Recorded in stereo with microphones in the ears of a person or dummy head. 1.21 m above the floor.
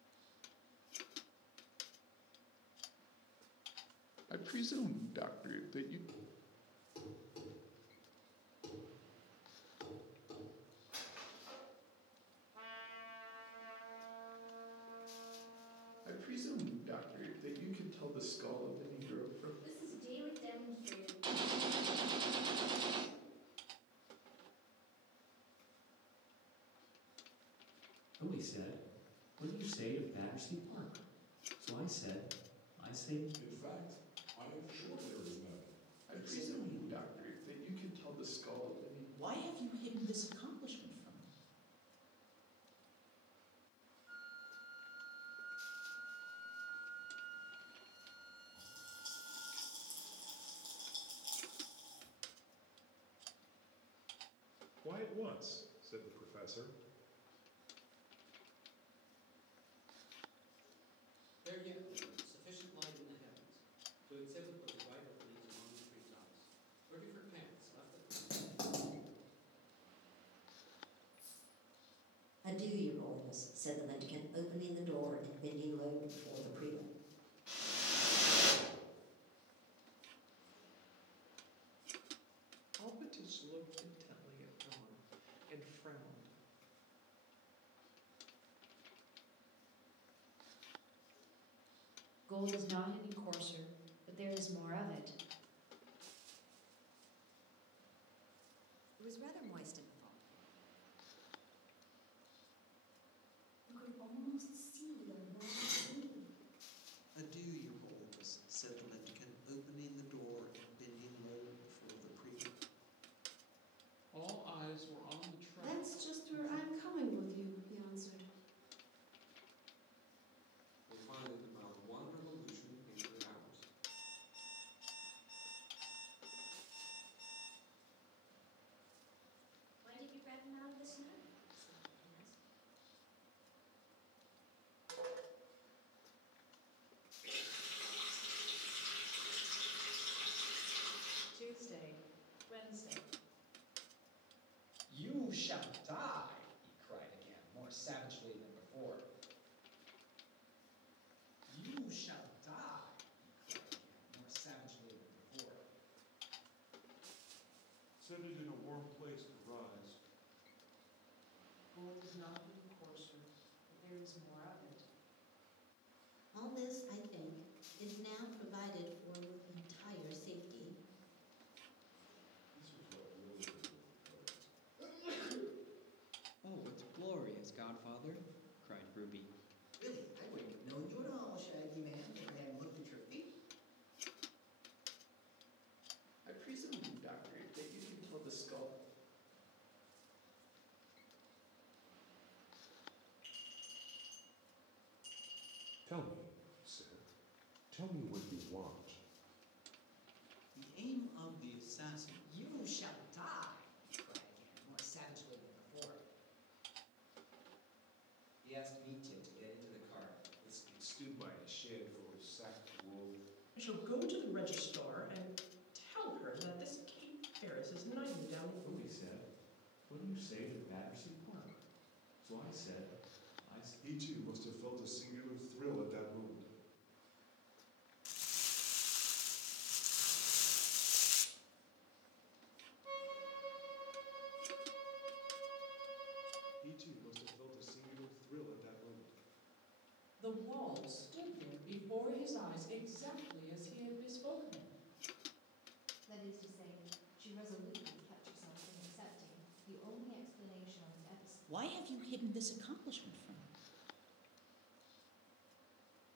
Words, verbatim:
I presume, Doctor, that you... I presume, Doctor, that you can tell the skull of the Negro from... This is daily demonstrated. Louis said, what do you say of Battersea Park? So I said, I say... In fact, I am sure there is none. I presume, Doctor, that you can tell the skull of the Negro... Why have you hidden this accomplishment from me? Quiet once, said the professor. There yet remains sufficient light in the heavens to exhibit the bright openings among the treetops, where different paths left the Adieu, your Royals, said the mendicant, opening the door and bending low before the prelate. Alpatich looked intently at Dawn and frowned. Gold is not any coarser, but there is more of it. It was rather moist in the fall. You could almost see the white. Adieu, your Royals, said the mendicant, opening the door and bending low before the prelate. All eyes were on the track. That's just where I'm coming with you, he answered. They finally about one revolution into the hours. Why did you grab him out of the snow? Tuesday, Wednesday. You shall die, he cried again, more savagely than before. You shall die, he cried again, more savagely than before. Set it in a warm place to rise. Gold is not any coarser, but there is more of it. All this, I think, is now provided for with entire safety. Oh, it's glorious, Godfather, cried Ruby. Really, I wouldn't have known you at all, Shaggy Man, if I hadn't looked at your feet. I presume, Doctor, that you can tell the skull. Tell me, he said. Tell me what you want. The aim of the assassin. You shall die, he cried again, more savagely than before. He asked me to get into the cart. It stood by a shed full of sacked wool. I shall go to the registrar and tell her that this Kate Ferris is knighting down the... Louis said, what do you say to Battersea Park? So I said, I said... He too must have felt a singular thrill at that moment. He too must have felt a singular thrill at that moment. The walls stood there before his eyes exactly as he had bespoken. That is to say, she resolutely kept herself from accepting the only explanation of the episode. Why have you hidden this accomplishment from her?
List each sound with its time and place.
4.3 s a man speaking: 25° left (ahead or behind), 0.5 m
6.1 s a thud: 25° left (ahead or behind), 1.6 m
10.9 s a squeak: 10° right (ahead or behind), 1.2 m
12.6 s a trumpet: 30° right (ahead or behind), 1.1 m
16.1 s a man speaking: 50° right (ahead or behind), 1.1 m
19.6 s a woman speaking: 20° right (ahead or behind), 3 m
21.2 s a gunshot: 25° right (ahead or behind), 0.5 m
28.2 s a man speaking: 65° left (ahead or behind), 2.5 m
33.4 s a man speaking: centre (ahead or behind), 3 m
36.1 s a man speaking: 30° right (ahead or behind), 2 m
39.2 s a man speaking: 55° right (ahead or behind), 1.6 m
44.1 s a flute: 5° right (ahead or behind), 0.9 m
48.5 s a pop: 25° right (ahead or behind), 1.7 m
54.8 s a man speaking: 15° right (ahead or behind), 0.7 m
61.4 s a man speaking: 40° right (ahead or behind), 2 m
68.1 s writing: 25° left (ahead or behind), 1.7 m
71.1 s a dropped coin: 20° left (ahead or behind), 2.5 m
72.4 s a woman speaking: 75° right (ahead or behind), 1.3 m
77.5 s a whoosh: 5° right (ahead or behind), 3 m
82.8 s a woman speaking: 45° right (ahead or behind), 1.4 m
92.3 s a woman speaking: 40° right (ahead or behind), 1.1 m
99.0 s a woman speaking: 85° right, 0.8 m
103.7 s a woman speaking: 5° left (ahead or behind), 3 m
105.4 s cutlery clinking: 15° left (ahead or behind), 2 m
107.2 s a woman speaking: 75° left (ahead or behind), 1.0 m
114.1 s a woman speaking: 10° left (ahead or behind), 1.2 m
115.6 s a woman speaking: 50° right (ahead or behind), 1.3 m
120.9 s a man speaking: 35° left (ahead or behind), 2 m
123.9 s an alarm clock: 10° left (ahead or behind), 3 m
129.8 s a woman speaking: 60° right (ahead or behind), 2.5 m
134.9 s dishes clattering: 65° right (ahead or behind), 0.8 m
137.2 s a running tap: 20° right (ahead or behind), 3.5 m
141.3 s a woman speaking: centre (ahead or behind), 1.9 m
144.9 s a man speaking: 20° right (ahead or behind), 1.9 m
151.5 s a man speaking: 65° left (ahead or behind), 2.5 m
158.0 s a man speaking: 25° left (ahead or behind), 1.1 m
161.7 s a woman speaking: 10° left (ahead or behind), 2.5 m
166.3 s a woman speaking: 80° left, 1.3 m
172.5 s a man speaking: 60° right (ahead or behind), 3 m
174.8 s a sneeze: 30° right (ahead or behind), 3.5 m
176.4 s a man speaking: 50° left (ahead or behind), 0.8 m
179.8 s a man speaking: 65° left (ahead or behind), 2 m
186.2 s a man speaking: 55° right (ahead or behind), 1.6 m
193.2 s a clink: 40° right (ahead or behind), 3 m
195.9 s a man speaking: 20° right (ahead or behind), 0.5 m
200.6 s a man speaking: 85° left, 1.4 m
202.3 s a man speaking: 75° left (ahead or behind), 1.7 m
208.4 s a man speaking: 55° right (ahead or behind), 3 m
210.7 s a man speaking: 5° left (ahead or behind), 1.6 m
213.6 s a woman speaking: 70° left (ahead or behind), 1.7 m
218.6 s a man speaking: 40° left (ahead or behind), 1.0 m
223.8 s a man speaking: 50° right (ahead or behind), 2 m
228.1 s crumpling: 70° left (ahead or behind), 0.6 m
232.8 s a violin: 20° right (ahead or behind), 0.9 m
236.6 s a man speaking: 40° left (ahead or behind), 0.9 m
240.2 s a woman speaking: 50° right (ahead or behind), 3.5 m
246.1 s a woman speaking: 10° left (ahead or behind), 1.5 m
251.5 s a man speaking: 35° right (ahead or behind), 0.5 m